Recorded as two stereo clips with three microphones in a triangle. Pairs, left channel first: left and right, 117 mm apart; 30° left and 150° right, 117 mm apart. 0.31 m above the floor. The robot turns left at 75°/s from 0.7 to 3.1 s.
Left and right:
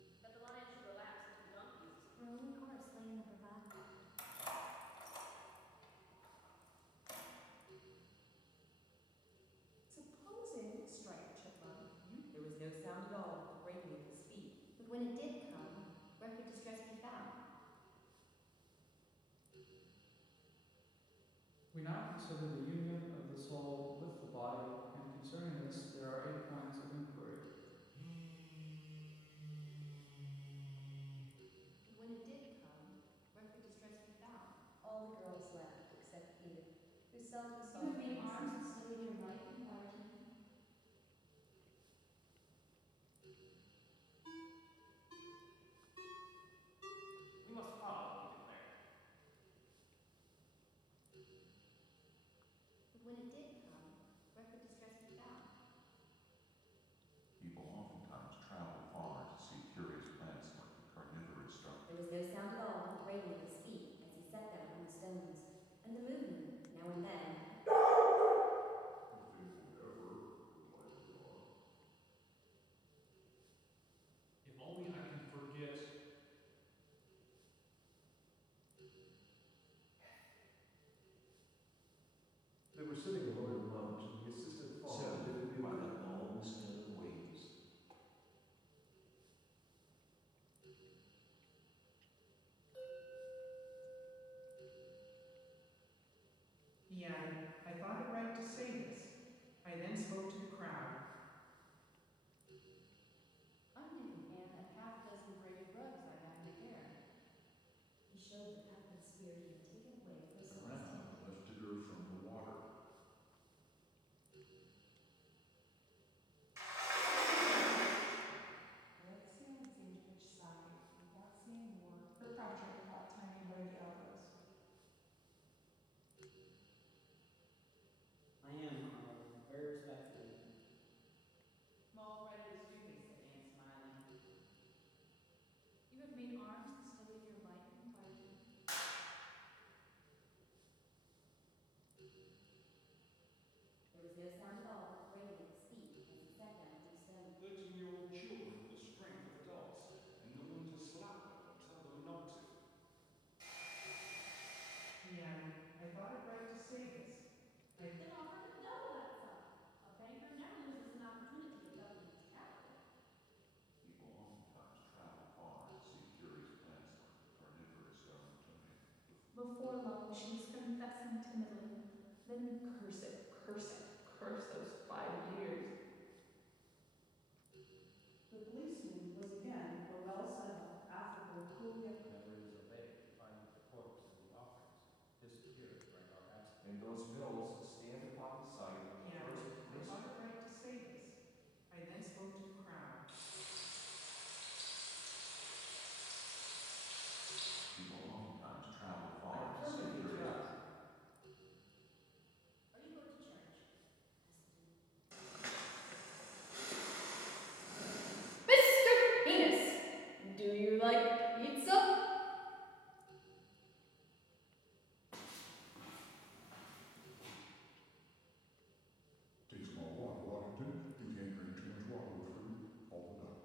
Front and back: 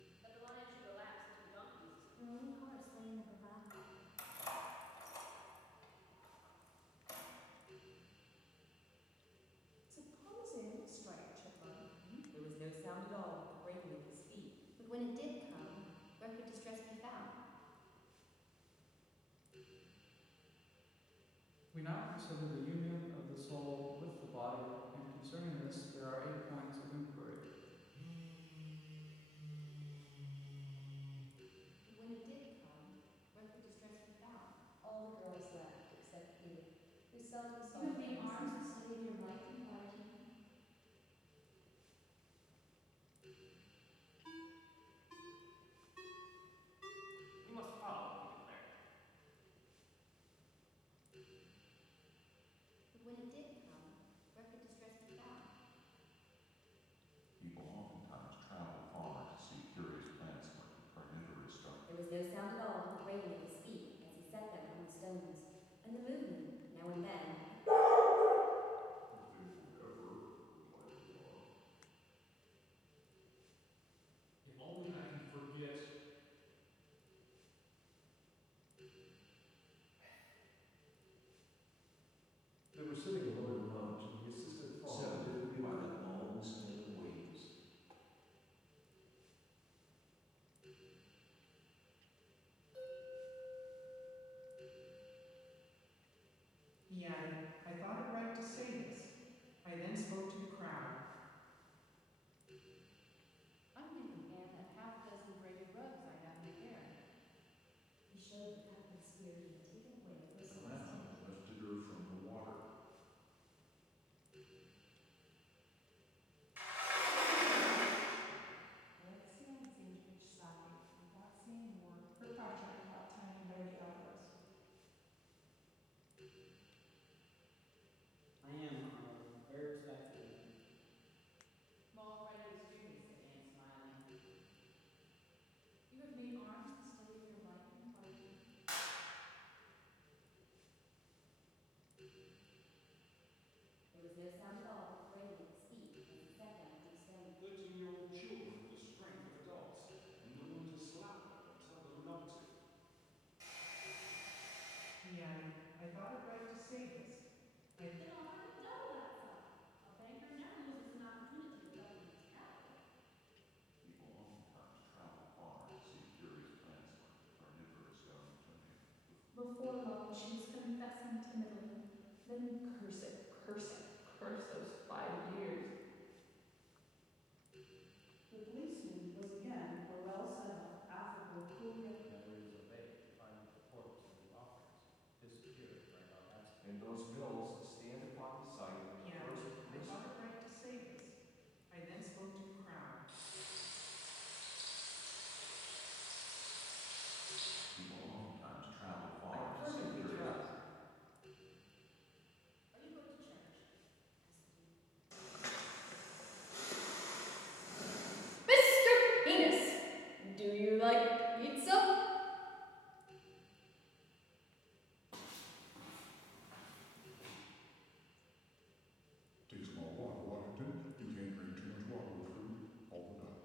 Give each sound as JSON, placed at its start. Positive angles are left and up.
{"t": 0.2, "sound": "a woman speaking", "azimuth_deg": 165, "distance_m": 1.4}
{"t": 2.2, "sound": "a woman speaking", "azimuth_deg": 50, "distance_m": 0.9}
{"t": 3.7, "sound": "keys jangling", "azimuth_deg": 70, "distance_m": 0.8}
{"t": 9.9, "sound": "a woman speaking", "azimuth_deg": -135, "distance_m": 1.1}
{"t": 12.3, "sound": "a woman speaking", "azimuth_deg": 55, "distance_m": 0.8}
{"t": 14.8, "sound": "a woman speaking", "azimuth_deg": 120, "distance_m": 1.1}
{"t": 21.7, "sound": "a man speaking", "azimuth_deg": 120, "distance_m": 1.5}
{"t": 27.9, "sound": "a phone buzzing", "azimuth_deg": -130, "distance_m": 1.7}
{"t": 31.9, "sound": "a woman speaking", "azimuth_deg": 20, "distance_m": 1.0}
{"t": 34.8, "sound": "a woman speaking", "azimuth_deg": -10, "distance_m": 1.6}
{"t": 37.7, "sound": "a woman speaking", "azimuth_deg": -155, "distance_m": 2.0}
{"t": 44.2, "sound": "a ringtone", "azimuth_deg": -70, "distance_m": 1.5}
{"t": 47.4, "sound": "a man speaking", "azimuth_deg": 125, "distance_m": 1.4}
{"t": 52.9, "sound": "a woman speaking", "azimuth_deg": 125, "distance_m": 0.9}
{"t": 57.4, "sound": "a man speaking", "azimuth_deg": 55, "distance_m": 1.1}
{"t": 61.9, "sound": "a woman speaking", "azimuth_deg": -35, "distance_m": 1.4}
{"t": 67.7, "sound": "a dog barking", "azimuth_deg": 175, "distance_m": 2.0}
{"t": 69.1, "sound": "a man speaking", "azimuth_deg": -115, "distance_m": 1.8}
{"t": 74.5, "sound": "a man speaking", "azimuth_deg": 0, "distance_m": 1.7}
{"t": 80.0, "sound": "whispering", "azimuth_deg": 145, "distance_m": 1.7}
{"t": 82.7, "sound": "a man speaking", "azimuth_deg": -25, "distance_m": 1.7}
{"t": 84.9, "sound": "a man speaking", "azimuth_deg": -170, "distance_m": 1.9}
{"t": 87.9, "sound": "tapping", "azimuth_deg": -115, "distance_m": 0.7}
{"t": 92.7, "sound": "a bell", "azimuth_deg": 140, "distance_m": 1.4}
{"t": 96.9, "sound": "a woman speaking", "azimuth_deg": -160, "distance_m": 1.7}
{"t": 103.8, "sound": "a woman speaking", "azimuth_deg": 135, "distance_m": 1.2}
{"t": 108.1, "sound": "a woman speaking", "azimuth_deg": -120, "distance_m": 2.5}
{"t": 110.5, "sound": "a man speaking", "azimuth_deg": 150, "distance_m": 1.1}
{"t": 116.6, "sound": "a sliding door", "azimuth_deg": -105, "distance_m": 0.8}
{"t": 119.0, "sound": "a woman speaking", "azimuth_deg": -85, "distance_m": 2.0}
{"t": 122.2, "sound": "a woman speaking", "azimuth_deg": -145, "distance_m": 2.0}
{"t": 128.4, "sound": "a man speaking", "azimuth_deg": 145, "distance_m": 1.9}
{"t": 131.9, "sound": "a woman speaking", "azimuth_deg": 150, "distance_m": 1.3}
{"t": 135.9, "sound": "a woman speaking", "azimuth_deg": -170, "distance_m": 1.3}
{"t": 138.7, "sound": "a clap", "azimuth_deg": 130, "distance_m": 1.5}
{"t": 143.9, "sound": "a woman speaking", "azimuth_deg": -125, "distance_m": 1.3}
{"t": 147.4, "sound": "a man speaking", "azimuth_deg": 170, "distance_m": 2.0}
{"t": 153.4, "sound": "a hair dryer", "azimuth_deg": -115, "distance_m": 1.1}
{"t": 155.0, "sound": "a woman speaking", "azimuth_deg": 130, "distance_m": 1.8}
{"t": 158.0, "sound": "a woman speaking", "azimuth_deg": -130, "distance_m": 2.5}
{"t": 163.8, "sound": "a man speaking", "azimuth_deg": 140, "distance_m": 1.5}
{"t": 169.3, "sound": "a woman speaking", "azimuth_deg": -5, "distance_m": 1.3}
{"t": 172.6, "sound": "a woman speaking", "azimuth_deg": -30, "distance_m": 1.1}
{"t": 178.3, "sound": "a woman speaking", "azimuth_deg": 130, "distance_m": 1.5}
{"t": 182.0, "sound": "a man speaking", "azimuth_deg": 85, "distance_m": 1.4}
{"t": 186.6, "sound": "a man speaking", "azimuth_deg": 105, "distance_m": 1.8}
{"t": 188.9, "sound": "a woman speaking", "azimuth_deg": -65, "distance_m": 1.5}
{"t": 193.1, "sound": "frying", "azimuth_deg": -105, "distance_m": 1.8}
{"t": 197.8, "sound": "a man speaking", "azimuth_deg": -95, "distance_m": 1.7}
{"t": 199.3, "sound": "a man speaking", "azimuth_deg": 125, "distance_m": 1.8}
{"t": 202.7, "sound": "a woman speaking", "azimuth_deg": -110, "distance_m": 1.9}
{"t": 205.1, "sound": "breathing", "azimuth_deg": -30, "distance_m": 0.6}
{"t": 208.5, "sound": "a shout", "azimuth_deg": 140, "distance_m": 0.8}
{"t": 215.1, "sound": "footsteps", "azimuth_deg": 165, "distance_m": 1.8}
{"t": 219.5, "sound": "a man speaking", "azimuth_deg": 110, "distance_m": 1.2}